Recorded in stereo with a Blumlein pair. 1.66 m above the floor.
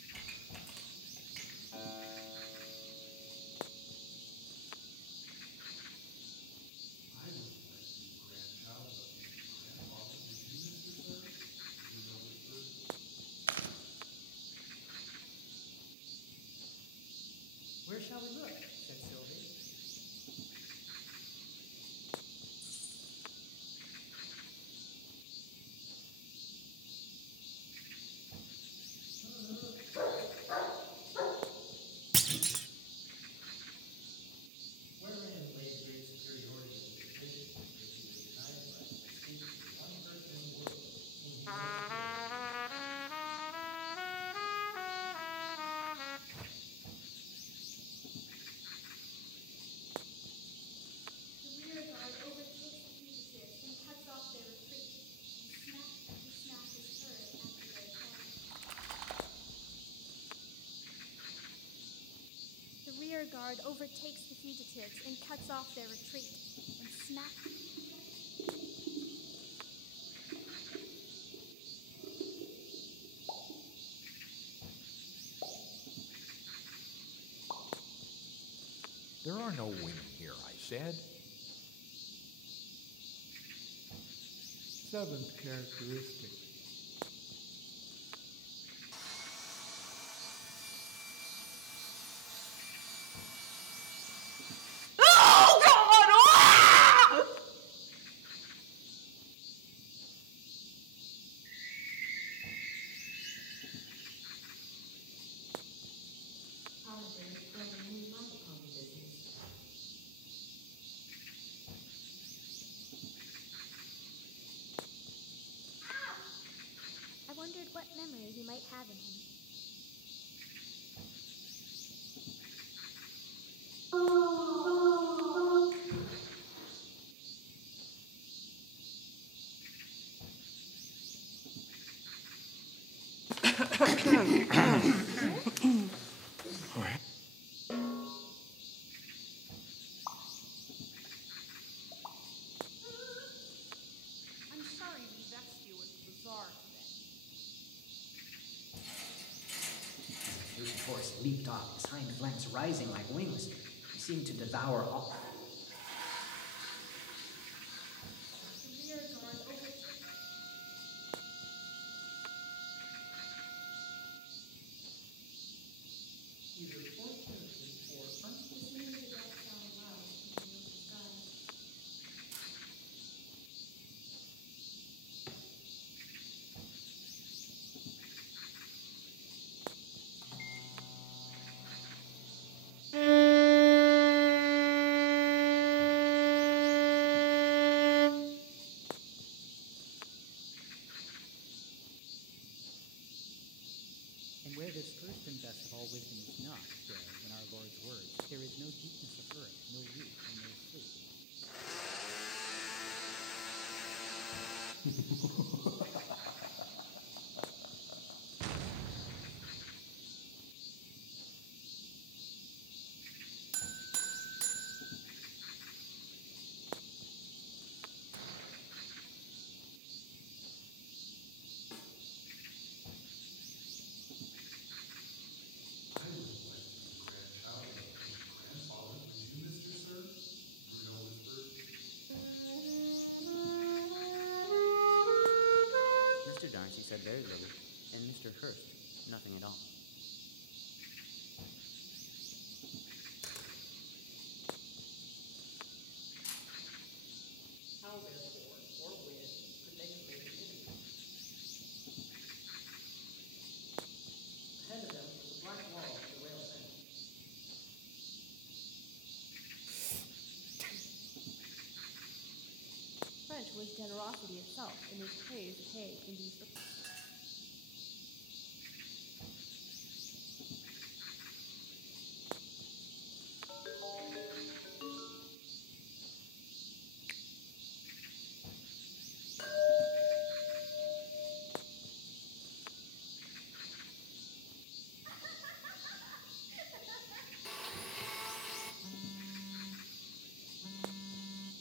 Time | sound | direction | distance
0.1 | a pop | 15° right | 6 m
1.7 | a guitar | 40° left | 4 m
7.1 | a man speaking | 65° left | 7 m
13.5 | chewing | 65° right | 0.8 m
17.9 | a man speaking | 50° left | 2.5 m
22.6 | keys jangling | straight ahead | 5.5 m
29.2 | a dog barking | 35° left | 6 m
32.1 | a clunk | 15° right | 1.0 m
35.0 | a man speaking | 60° right | 9.5 m
41.5 | a trumpet | 25° left | 0.7 m
46.3 | a whoosh | 10° right | 0.9 m
51.4 | a woman speaking | 5° right | 6 m
58.4 | a splash | 40° right | 1.2 m
62.9 | a woman speaking | 45° left | 0.6 m
67.5 | boiling | 55° right | 3 m
73.3 | a pop | 60° left | 1.4 m
79.2 | a man speaking | 30° left | 1.1 m
84.8 | a man speaking | 30° right | 1.3 m
88.9 | sawing | straight ahead | 2.5 m
95.0 | a scream | 45° right | 0.9 m
101.5 | a bird | 40° right | 4.5 m
106.8 | a woman speaking | 35° right | 6.5 m
109.3 | a whoosh | 60° right | 2 m
115.8 | a shout | 15° left | 9 m
117.3 | a woman speaking | 20° left | 1.0 m
123.9 | an alarm | 25° right | 2.5 m
125.7 | a splash | 65° right | 7.5 m
133.3 | throat clearing | straight ahead | 0.6 m
137.7 | a snare drum | 5° left | 5 m
140.1 | a pop | 30° left | 1.8 m
142.8 | singing | 55° left | 7.5 m
144.5 | a woman speaking | 40° right | 1.8 m
148.8 | a rattle | 10° left | 9.5 m
150.3 | a man speaking | 40° left | 3.5 m
155.1 | a toilet flushing | 45° right | 3.5 m
158.6 | a woman speaking | 40° right | 4.5 m
160.0 | a flute | 70° right | 0.8 m
166.6 | a woman speaking | 45° right | 4.5 m
168.5 | a woman speaking | 35° right | 5.5 m
172.3 | a camera shutter | 45° right | 5.5 m
175.3 | a drawer | straight ahead | 3 m
180.2 | a microwave | 30° left | 2.0 m
182.9 | a violin | 45° right | 0.6 m
194.4 | a man speaking | 35° right | 1.1 m
201.4 | a blender | 20° left | 1.5 m
204.8 | laughter | 65° left | 0.7 m
208.4 | an explosion | 45° right | 1.2 m
213.5 | a buzzer | 45° right | 2.5 m
218.1 | a gunshot | 60° right | 1.5 m
221.7 | a snare drum | 35° left | 3 m
225.9 | a man speaking | 65° right | 5 m
232.1 | a flute | 65° right | 1.0 m
236.2 | a man speaking | 65° left | 0.6 m
243.2 | a finger snap | 30° left | 6 m
246.2 | a camera shutter | 60° left | 6 m
247.8 | a man speaking | 40° left | 5.5 m
254.6 | a man speaking | 25° left | 5 m
259.7 | breathing | 45° right | 0.8 m
263.3 | a woman speaking | 5° right | 1.9 m
266.6 | dishes clattering | 30° right | 9 m
273.5 | a ringtone | 35° left | 2 m
277.1 | a finger snap | 25° left | 0.5 m
279.4 | a chime | 55° left | 6 m
285.1 | laughter | 55° right | 3.5 m
287.4 | a blender | 5° right | 1.9 m
288.8 | a phone buzzing | 5° left | 1.8 m